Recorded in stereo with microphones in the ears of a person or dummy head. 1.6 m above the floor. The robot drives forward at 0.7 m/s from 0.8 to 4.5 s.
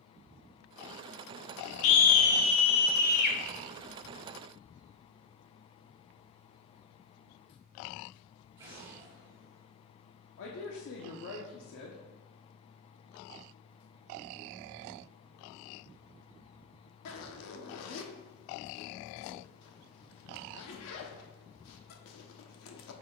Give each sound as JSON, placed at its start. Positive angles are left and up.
{"t": 1.8, "sound": "a scream", "side_deg": 70, "distance_m": 1.0}
{"t": 8.6, "sound": "an explosion", "side_deg": -20, "distance_m": 1.5}
{"t": 10.4, "sound": "a man speaking", "side_deg": 65, "distance_m": 1.0}
{"t": 17.1, "sound": "a zipper", "side_deg": 75, "distance_m": 1.0}